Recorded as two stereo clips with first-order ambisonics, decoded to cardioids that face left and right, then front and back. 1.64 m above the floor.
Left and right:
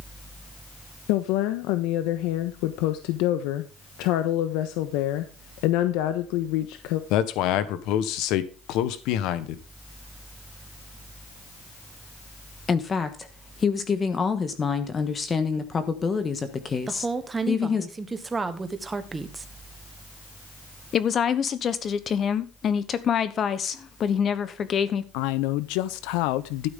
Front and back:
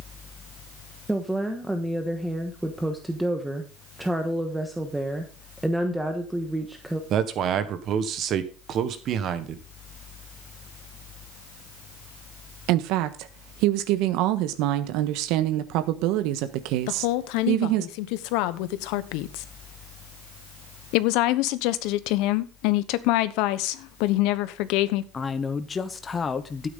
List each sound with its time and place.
1.1 s a woman speaking: 95° left, 1.1 m
7.1 s a man speaking: 125° left, 1.3 m
12.7 s a woman speaking: 165° left, 1.2 m
16.9 s a woman speaking: 15° right, 1.2 m
20.9 s a woman speaking: 25° left, 1.0 m
25.1 s a man speaking: 75° left, 0.8 m